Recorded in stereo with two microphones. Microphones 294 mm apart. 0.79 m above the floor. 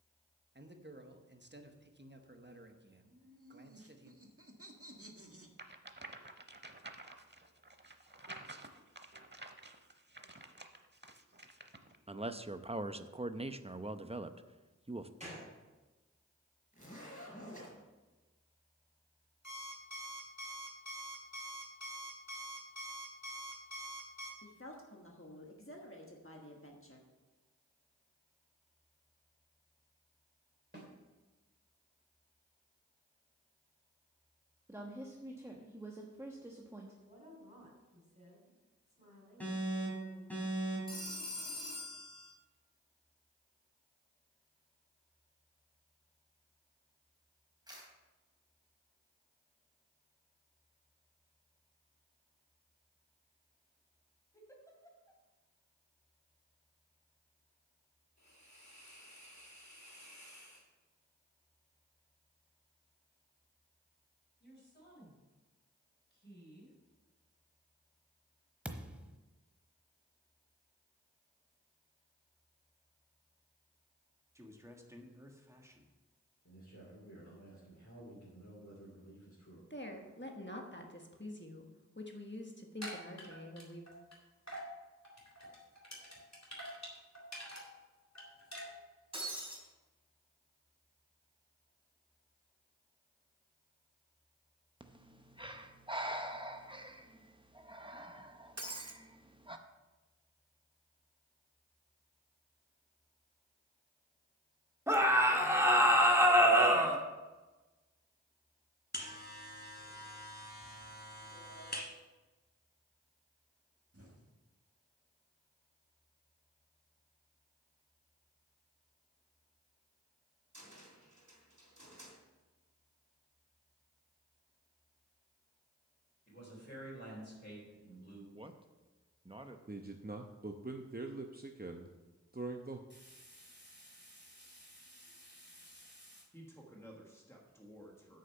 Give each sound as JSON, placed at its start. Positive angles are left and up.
{"t": 0.6, "sound": "a man speaking", "side_deg": -35, "distance_m": 1.0}
{"t": 3.1, "sound": "laughter", "side_deg": -50, "distance_m": 1.6}
{"t": 5.6, "sound": "a rattle", "side_deg": -35, "distance_m": 0.7}
{"t": 12.1, "sound": "a man speaking", "side_deg": -20, "distance_m": 0.5}
{"t": 15.2, "sound": "a gunshot", "side_deg": -25, "distance_m": 5.0}
{"t": 16.7, "sound": "a zipper", "side_deg": 25, "distance_m": 5.0}
{"t": 19.4, "sound": "an alarm clock", "side_deg": 65, "distance_m": 1.8}
{"t": 24.4, "sound": "a woman speaking", "side_deg": 45, "distance_m": 1.4}
{"t": 30.7, "sound": "a snare drum", "side_deg": -35, "distance_m": 3.0}
{"t": 34.7, "sound": "a woman speaking", "side_deg": -10, "distance_m": 1.0}
{"t": 37.0, "sound": "a woman speaking", "side_deg": -25, "distance_m": 5.0}
{"t": 39.4, "sound": "an alarm", "side_deg": 5, "distance_m": 4.0}
{"t": 40.9, "sound": "a phone ringing", "side_deg": 20, "distance_m": 5.5}
{"t": 47.7, "sound": "a camera shutter", "side_deg": -15, "distance_m": 4.0}
{"t": 54.3, "sound": "a giggle", "side_deg": 10, "distance_m": 2.5}
{"t": 58.2, "sound": "a hiss", "side_deg": 65, "distance_m": 2.0}
{"t": 64.4, "sound": "a woman speaking", "side_deg": 35, "distance_m": 4.5}
{"t": 68.7, "sound": "a thud", "side_deg": -5, "distance_m": 0.9}
{"t": 74.3, "sound": "a man speaking", "side_deg": -10, "distance_m": 1.5}
{"t": 76.5, "sound": "a man speaking", "side_deg": 70, "distance_m": 3.0}
{"t": 79.7, "sound": "a woman speaking", "side_deg": 40, "distance_m": 1.4}
{"t": 82.8, "sound": "a chime", "side_deg": 60, "distance_m": 4.0}
{"t": 89.1, "sound": "breaking glass", "side_deg": -20, "distance_m": 3.5}
{"t": 94.8, "sound": "breathing", "side_deg": -15, "distance_m": 0.7}
{"t": 98.6, "sound": "breaking glass", "side_deg": -55, "distance_m": 1.2}
{"t": 104.9, "sound": "a scream", "side_deg": -10, "distance_m": 2.0}
{"t": 108.9, "sound": "a buzzer", "side_deg": 35, "distance_m": 1.8}
{"t": 113.9, "sound": "an explosion", "side_deg": -50, "distance_m": 1.6}
{"t": 120.5, "sound": "a cupboard door", "side_deg": -75, "distance_m": 3.0}
{"t": 126.3, "sound": "a man speaking", "side_deg": 40, "distance_m": 4.0}
{"t": 128.3, "sound": "a man speaking", "side_deg": -20, "distance_m": 0.7}
{"t": 129.7, "sound": "a man speaking", "side_deg": -30, "distance_m": 0.6}
{"t": 132.9, "sound": "frying", "side_deg": 40, "distance_m": 4.0}
{"t": 136.3, "sound": "a man speaking", "side_deg": 10, "distance_m": 1.4}